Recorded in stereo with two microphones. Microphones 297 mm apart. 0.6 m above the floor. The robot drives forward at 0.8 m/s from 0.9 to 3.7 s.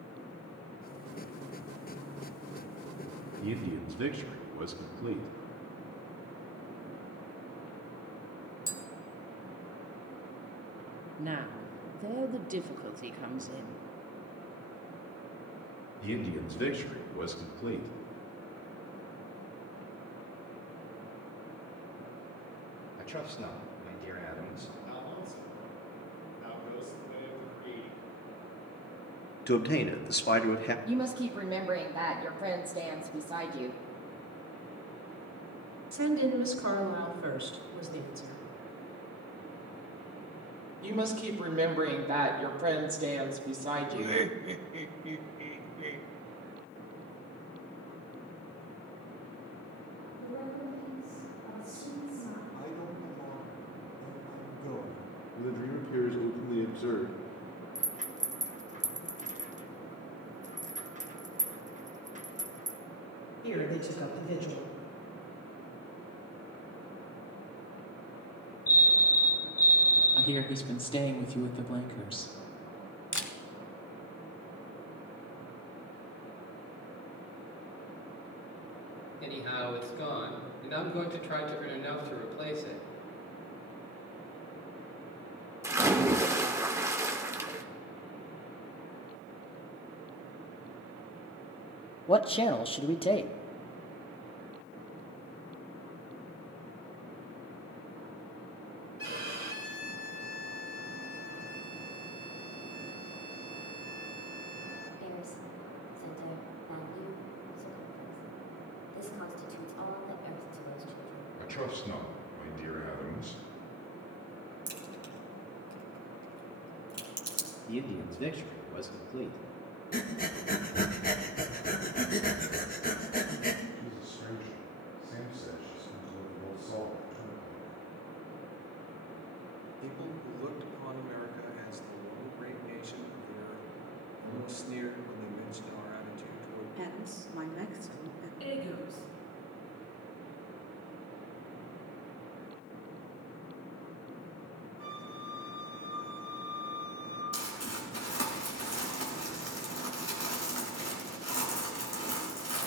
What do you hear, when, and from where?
3.4 s a man speaking: 45° right (ahead or behind), 0.8 m; by 5.3 s 50° right (ahead or behind), 0.8 m
8.7 s tapping: 80° left, 0.9 m
11.2 s a woman speaking: 25° right (ahead or behind), 0.7 m
16.0 s a man speaking: 50° left (ahead or behind), 2.5 m
23.0 s a man speaking: 30° left (ahead or behind), 1.6 m
24.8 s a man speaking: 65° left (ahead or behind), 6 m
29.5 s a man speaking: 35° left (ahead or behind), 0.8 m
30.9 s a woman speaking: 15° right (ahead or behind), 1.1 m
35.9 s a woman speaking: 65° right (ahead or behind), 2 m
40.8 s a woman speaking: 25° right (ahead or behind), 2 m
43.9 s laughter: 20° right (ahead or behind), 0.7 m
50.2 s a woman speaking: 80° left, 5 m
52.5 s a man speaking: 40° left (ahead or behind), 3 m
55.4 s a man speaking: 55° left (ahead or behind), 1.0 m
57.8 s a rattle: 25° right (ahead or behind), 0.9 m
63.4 s a man speaking: 60° left (ahead or behind), 2.5 m
68.7 s a fire alarm: 55° left (ahead or behind), 2.5 m
70.2 s a woman speaking: 20° left (ahead or behind), 1.3 m
73.1 s a camera shutter: 75° left (ahead or behind), 0.9 m
79.2 s a man speaking: 40° left (ahead or behind), 3 m
85.6 s a splash: 10° right (ahead or behind), 0.8 m
92.1 s a man speaking: 20° left (ahead or behind), 0.6 m
99.0 s a violin: 50° right (ahead or behind), 2.0 m
105.0 s a woman speaking: 75° left (ahead or behind), 3 m
111.4 s a man speaking: 30° left (ahead or behind), 4 m
114.7 s a crack: 35° right (ahead or behind), 1.8 m
117.7 s a man speaking: 25° left (ahead or behind), 1.0 m
119.9 s breathing: 30° left (ahead or behind), 1.0 m
123.7 s a man speaking: 40° left (ahead or behind), 5 m
129.8 s a man speaking: 70° right (ahead or behind), 1.8 m
136.8 s a woman speaking: 40° right (ahead or behind), 1.2 m
138.4 s a woman speaking: 55° left (ahead or behind), 5 m
144.8 s a flute: 40° left (ahead or behind), 6.5 m
147.3 s crumpling: 55° left (ahead or behind), 3 m